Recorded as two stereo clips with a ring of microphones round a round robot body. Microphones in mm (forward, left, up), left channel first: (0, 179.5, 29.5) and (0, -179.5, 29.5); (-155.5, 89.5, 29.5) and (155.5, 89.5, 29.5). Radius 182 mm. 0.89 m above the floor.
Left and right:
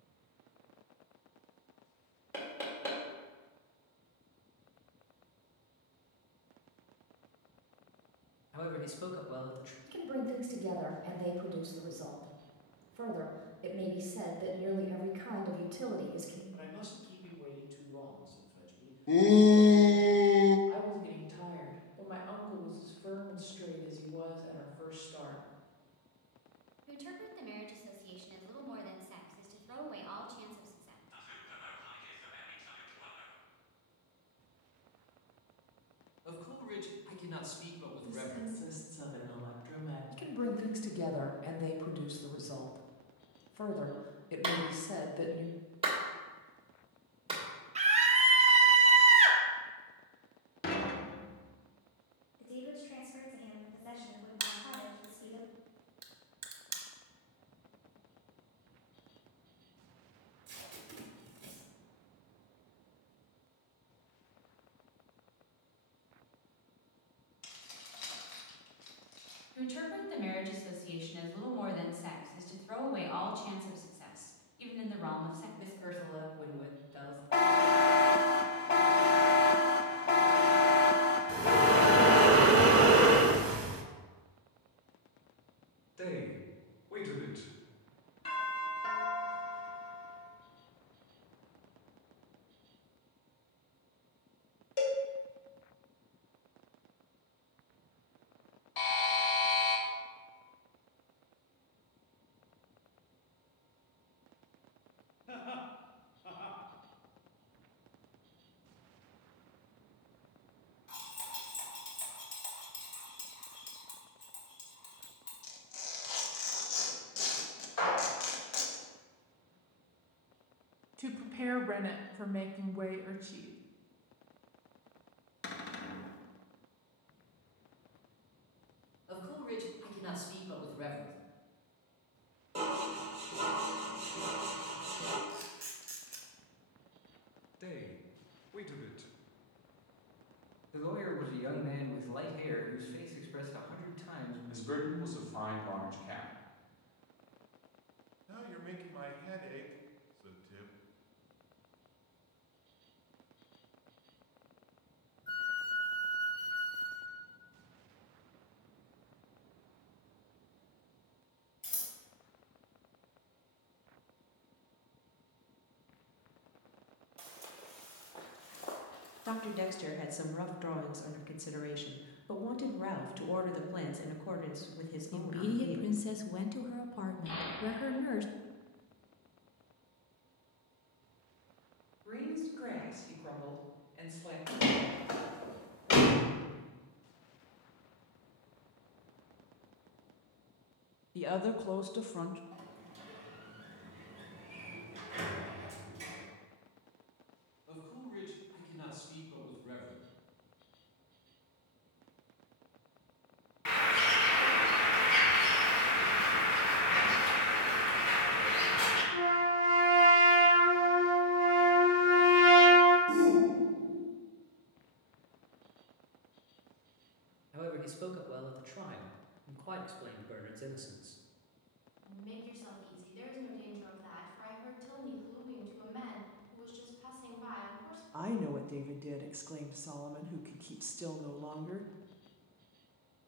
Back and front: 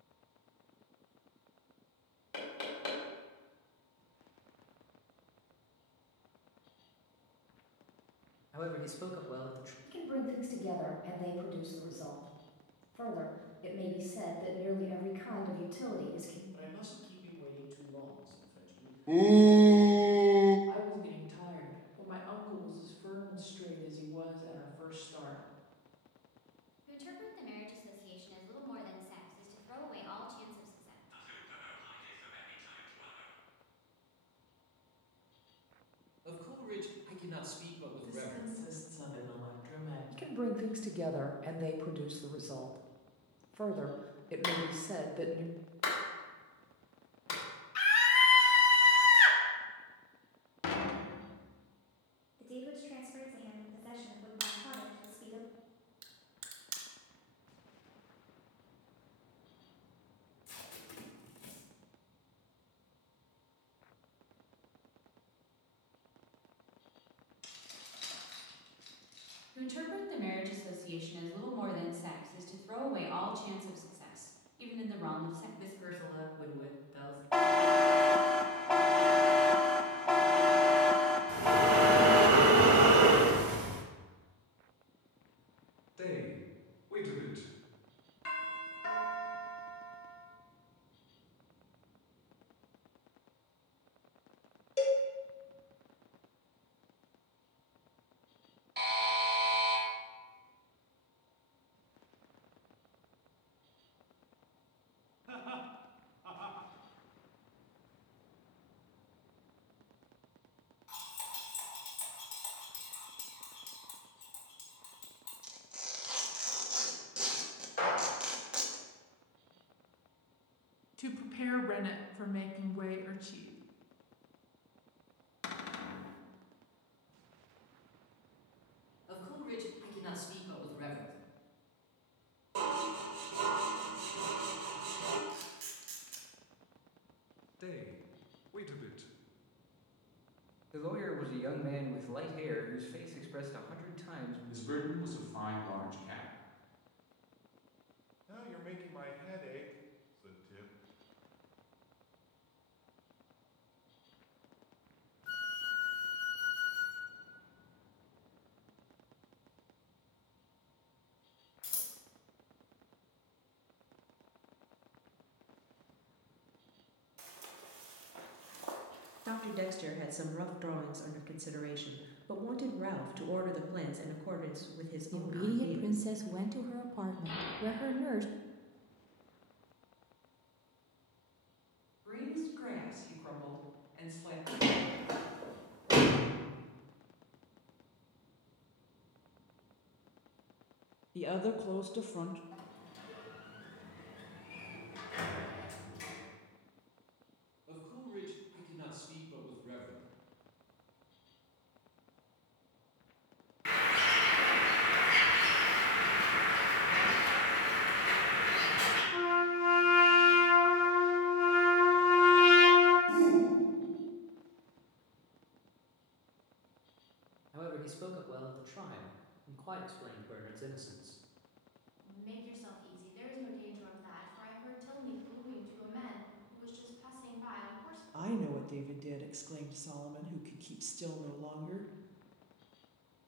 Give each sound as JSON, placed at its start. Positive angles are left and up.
{"t": 2.3, "sound": "knocking", "azimuth_deg": 175, "distance_m": 1.8}
{"t": 8.5, "sound": "a man speaking", "azimuth_deg": 100, "distance_m": 1.4}
{"t": 9.8, "sound": "a woman speaking", "azimuth_deg": -135, "distance_m": 1.0}
{"t": 16.5, "sound": "a man speaking", "azimuth_deg": 135, "distance_m": 3.0}
{"t": 19.1, "sound": "a shout", "azimuth_deg": 80, "distance_m": 0.6}
{"t": 20.7, "sound": "a woman speaking", "azimuth_deg": 145, "distance_m": 3.0}
{"t": 26.9, "sound": "a woman speaking", "azimuth_deg": -135, "distance_m": 1.3}
{"t": 31.1, "sound": "whispering", "azimuth_deg": 135, "distance_m": 3.0}
{"t": 36.2, "sound": "a man speaking", "azimuth_deg": 60, "distance_m": 1.6}
{"t": 38.0, "sound": "a woman speaking", "azimuth_deg": 165, "distance_m": 2.5}
{"t": 40.1, "sound": "a woman speaking", "azimuth_deg": 85, "distance_m": 1.2}
{"t": 44.4, "sound": "a clap", "azimuth_deg": -165, "distance_m": 1.5}
{"t": 47.8, "sound": "a scream", "azimuth_deg": -160, "distance_m": 1.0}
{"t": 50.6, "sound": "dishes clattering", "azimuth_deg": 155, "distance_m": 0.9}
{"t": 52.4, "sound": "a woman speaking", "azimuth_deg": 90, "distance_m": 1.6}
{"t": 54.4, "sound": "a crack", "azimuth_deg": -30, "distance_m": 0.9}
{"t": 60.5, "sound": "tape being pulled", "azimuth_deg": -155, "distance_m": 1.9}
{"t": 67.4, "sound": "keys jangling", "azimuth_deg": 120, "distance_m": 1.5}
{"t": 69.5, "sound": "a woman speaking", "azimuth_deg": 80, "distance_m": 2.5}
{"t": 75.6, "sound": "a man speaking", "azimuth_deg": 135, "distance_m": 2.5}
{"t": 77.3, "sound": "a buzzer", "azimuth_deg": 95, "distance_m": 0.5}
{"t": 81.3, "sound": "breathing", "azimuth_deg": -35, "distance_m": 0.8}
{"t": 86.0, "sound": "a man speaking", "azimuth_deg": 140, "distance_m": 3.5}
{"t": 88.2, "sound": "a doorbell", "azimuth_deg": 165, "distance_m": 2.0}
{"t": 94.8, "sound": "a cowbell", "azimuth_deg": 110, "distance_m": 1.8}
{"t": 98.8, "sound": "a buzzer", "azimuth_deg": 60, "distance_m": 1.6}
{"t": 105.3, "sound": "laughter", "azimuth_deg": 25, "distance_m": 1.1}
{"t": 110.9, "sound": "cutlery clinking", "azimuth_deg": 150, "distance_m": 2.0}
{"t": 115.4, "sound": "tearing paper", "azimuth_deg": 85, "distance_m": 1.1}
{"t": 117.8, "sound": "a gunshot", "azimuth_deg": 120, "distance_m": 3.5}
{"t": 121.0, "sound": "a woman speaking", "azimuth_deg": -170, "distance_m": 0.8}
{"t": 125.4, "sound": "a cupboard door", "azimuth_deg": 150, "distance_m": 0.7}
{"t": 129.1, "sound": "a man speaking", "azimuth_deg": 140, "distance_m": 2.5}
{"t": 132.6, "sound": "dishes clattering", "azimuth_deg": -15, "distance_m": 0.9}
{"t": 135.3, "sound": "a camera shutter", "azimuth_deg": -10, "distance_m": 1.4}
{"t": 137.6, "sound": "a man speaking", "azimuth_deg": 150, "distance_m": 1.0}
{"t": 140.7, "sound": "a man speaking", "azimuth_deg": 90, "distance_m": 1.7}
{"t": 144.5, "sound": "a man speaking", "azimuth_deg": 140, "distance_m": 3.0}
{"t": 148.3, "sound": "a man speaking", "azimuth_deg": -95, "distance_m": 1.0}
{"t": 155.3, "sound": "a flute", "azimuth_deg": 165, "distance_m": 0.5}
{"t": 161.6, "sound": "scissors", "azimuth_deg": 160, "distance_m": 1.8}
{"t": 167.2, "sound": "footsteps", "azimuth_deg": -30, "distance_m": 1.0}
{"t": 169.2, "sound": "a woman speaking", "azimuth_deg": 60, "distance_m": 1.1}
{"t": 175.1, "sound": "a woman speaking", "azimuth_deg": 70, "distance_m": 0.7}
{"t": 177.2, "sound": "a gunshot", "azimuth_deg": 140, "distance_m": 3.0}
{"t": 182.1, "sound": "a woman speaking", "azimuth_deg": 160, "distance_m": 2.5}
{"t": 184.5, "sound": "a door slam", "azimuth_deg": 80, "distance_m": 1.9}
{"t": 191.2, "sound": "a woman speaking", "azimuth_deg": 110, "distance_m": 0.5}
{"t": 192.5, "sound": "a sliding door", "azimuth_deg": -160, "distance_m": 1.0}
{"t": 197.7, "sound": "a man speaking", "azimuth_deg": 65, "distance_m": 1.6}
{"t": 203.7, "sound": "a bird", "azimuth_deg": 125, "distance_m": 2.5}
{"t": 209.1, "sound": "a trumpet", "azimuth_deg": 160, "distance_m": 1.9}
{"t": 213.1, "sound": "a shout", "azimuth_deg": -50, "distance_m": 1.0}
{"t": 217.5, "sound": "a man speaking", "azimuth_deg": -60, "distance_m": 0.9}
{"t": 222.0, "sound": "a woman speaking", "azimuth_deg": 140, "distance_m": 3.0}
{"t": 228.1, "sound": "a woman speaking", "azimuth_deg": -15, "distance_m": 0.5}